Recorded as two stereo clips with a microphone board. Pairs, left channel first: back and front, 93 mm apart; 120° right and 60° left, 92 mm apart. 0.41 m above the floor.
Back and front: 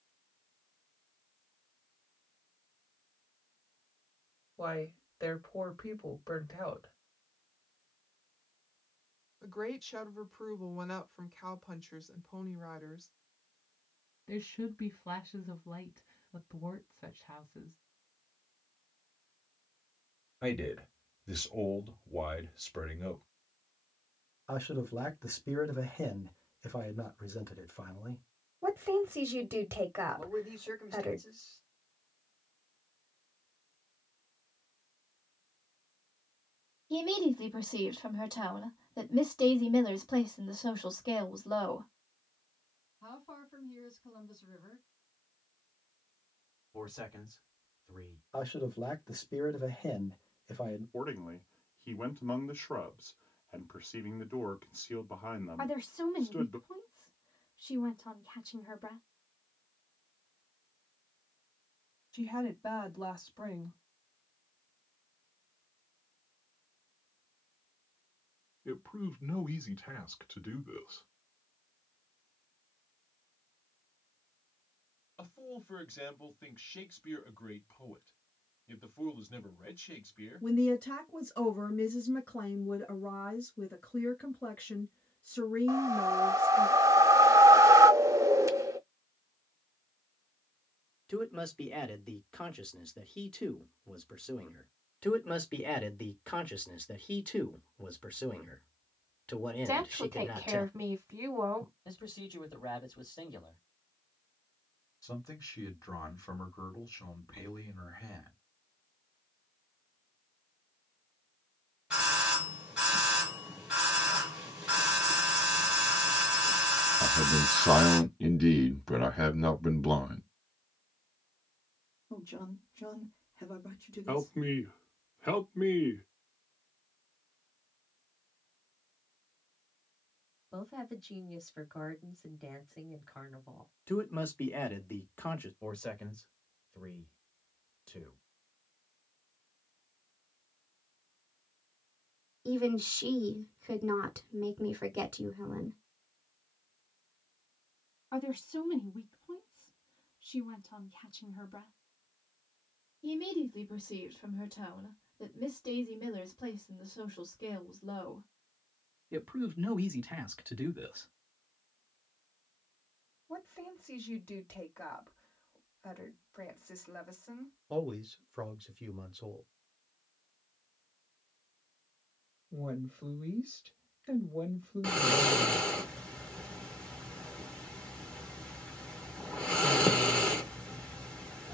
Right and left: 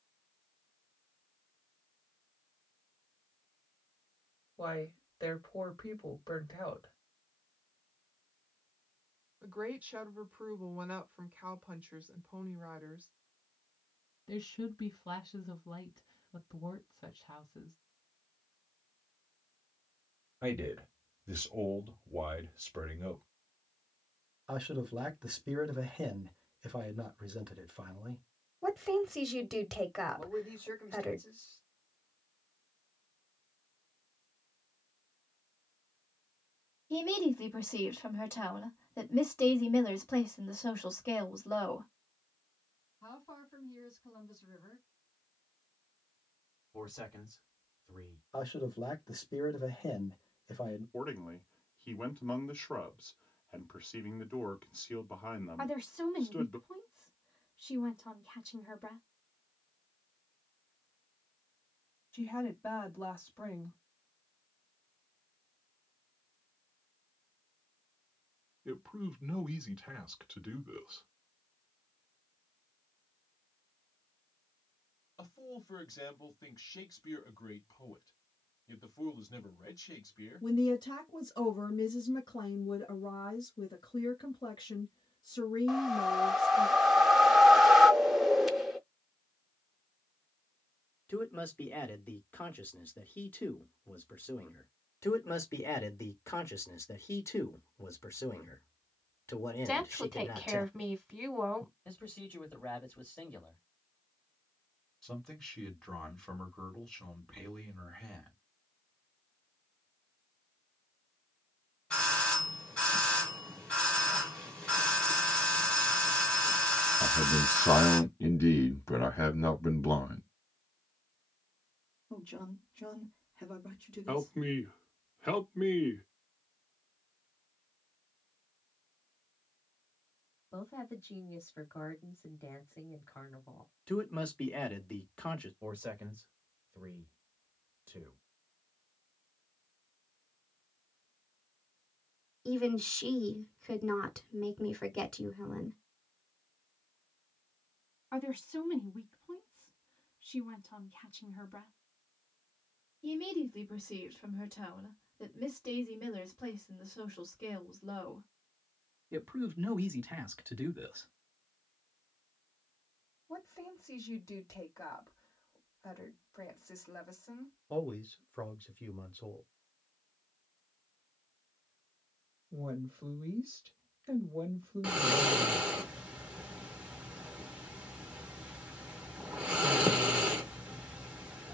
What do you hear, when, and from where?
4.6 s a woman speaking: 145° right, 2.0 m
9.4 s a woman speaking: 95° left, 0.8 m
14.3 s a woman speaking: 130° right, 2.5 m
20.4 s a man speaking: 100° left, 1.7 m
24.5 s a man speaking: 135° left, 1.6 m
28.6 s a woman speaking: 25° right, 1.0 m
30.2 s a man speaking: 120° right, 1.5 m
36.9 s a woman speaking: 175° right, 1.5 m
43.0 s a woman speaking: 175° right, 2.5 m
46.7 s a man speaking: 160° right, 2.5 m
48.3 s a man speaking: 140° right, 1.5 m
50.9 s a man speaking: 175° right, 1.0 m
55.6 s a woman speaking: straight behind, 1.3 m
62.1 s a woman speaking: straight behind, 1.4 m
68.7 s a man speaking: 130° left, 0.9 m
75.2 s a man speaking: 125° right, 1.5 m
80.4 s a woman speaking: 120° right, 1.6 m
85.7 s a whoosh: 25° right, 0.5 m
91.1 s a man speaking: 115° right, 0.8 m
95.0 s a man speaking: 120° right, 0.9 m
99.7 s a woman speaking: 15° right, 1.1 m
101.8 s a man speaking: 175° left, 1.9 m
105.0 s a man speaking: 155° left, 1.8 m
111.9 s a doorbell: 60° right, 1.3 m
117.0 s a man speaking: 100° right, 1.2 m
122.1 s a man speaking: 170° left, 1.5 m
124.1 s a man speaking: 175° left, 0.9 m
130.5 s a woman speaking: 95° right, 1.0 m
133.9 s a man speaking: 175° right, 0.8 m
135.6 s a man speaking: 110° left, 1.0 m
142.4 s a woman speaking: 45° right, 0.9 m
148.1 s a woman speaking: 175° left, 1.9 m
153.0 s a woman speaking: 170° right, 2.0 m
159.1 s a man speaking: 40° left, 0.9 m
163.3 s a woman speaking: 130° right, 1.6 m
167.7 s a man speaking: 75° right, 0.8 m
172.5 s a woman speaking: 110° left, 1.1 m
174.8 s snoring: 120° left, 0.8 m